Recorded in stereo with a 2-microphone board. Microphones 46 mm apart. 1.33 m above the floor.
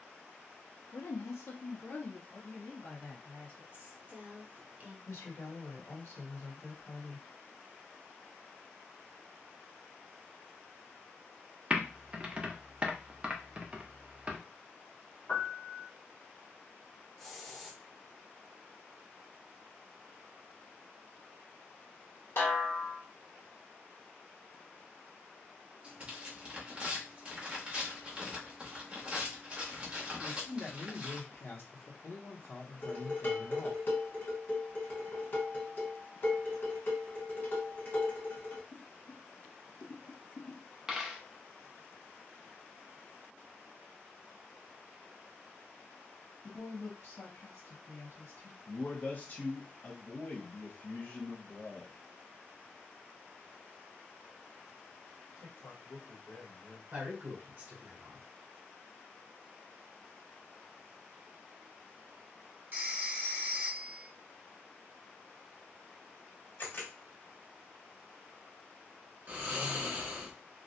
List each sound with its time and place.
0.9 s a woman speaking: 80° left, 0.8 m; by 2.2 s 25° left (ahead or behind), 0.7 m
2.3 s a man speaking: 60° left (ahead or behind), 1.4 m
3.7 s a woman speaking: 35° right (ahead or behind), 0.8 m
5.0 s a woman speaking: 80° left, 1.2 m
11.7 s typing on a keyboard: 25° right (ahead or behind), 0.5 m
15.3 s a piano: 50° left (ahead or behind), 0.7 m
17.2 s a hiss: centre (ahead or behind), 0.9 m
22.4 s a snare drum: 60° left (ahead or behind), 1.2 m
25.8 s tearing paper: 30° right (ahead or behind), 0.8 m
30.2 s a man speaking: 60° left (ahead or behind), 0.9 m
32.8 s dishes clattering: 50° left (ahead or behind), 1.3 m
38.7 s boiling: 65° left (ahead or behind), 0.7 m
40.9 s a dropped coin: 15° right (ahead or behind), 0.6 m
46.4 s a woman speaking: 60° left (ahead or behind), 1.4 m
48.7 s a man speaking: 35° left (ahead or behind), 1.0 m
55.4 s a man speaking: 75° left (ahead or behind), 1.1 m
56.9 s a man speaking: 50° right (ahead or behind), 1.0 m
62.7 s a phone ringing: 45° right (ahead or behind), 0.9 m
66.6 s a camera shutter: 40° left (ahead or behind), 1.3 m
69.3 s snoring: 45° right (ahead or behind), 0.8 m